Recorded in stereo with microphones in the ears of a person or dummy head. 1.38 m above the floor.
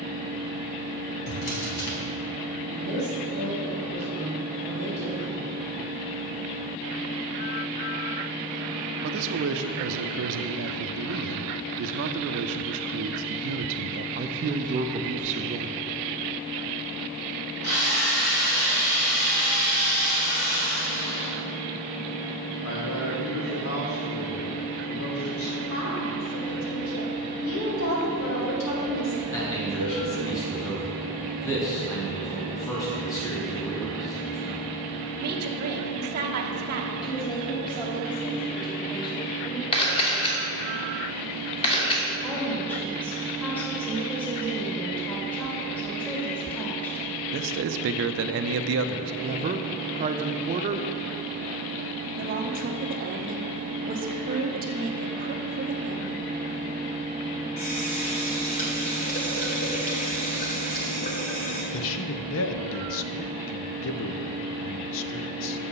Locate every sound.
1.3 s a drawer: 45° left (ahead or behind), 1.5 m
2.6 s a woman speaking: 85° left, 3 m
9.0 s a man speaking: 75° right (ahead or behind), 0.6 m
14.2 s a man speaking: 45° right (ahead or behind), 0.5 m
17.6 s a drill: 50° left (ahead or behind), 3 m
22.6 s a man speaking: 70° left (ahead or behind), 1.4 m
25.7 s a woman speaking: 65° left (ahead or behind), 2 m
29.3 s a man speaking: 10° left (ahead or behind), 2.5 m
35.2 s a woman speaking: 50° right (ahead or behind), 1.1 m
37.0 s a woman speaking: 20° left (ahead or behind), 2.5 m
39.7 s a camera shutter: 25° left (ahead or behind), 1.8 m
42.2 s a woman speaking: 10° left (ahead or behind), 2 m
47.3 s a man speaking: 65° right (ahead or behind), 0.6 m
49.2 s a man speaking: 45° right (ahead or behind), 0.7 m
52.2 s a woman speaking: 45° right (ahead or behind), 1.0 m
57.6 s a running tap: 40° left (ahead or behind), 1.1 m
61.7 s a man speaking: 65° left (ahead or behind), 0.7 m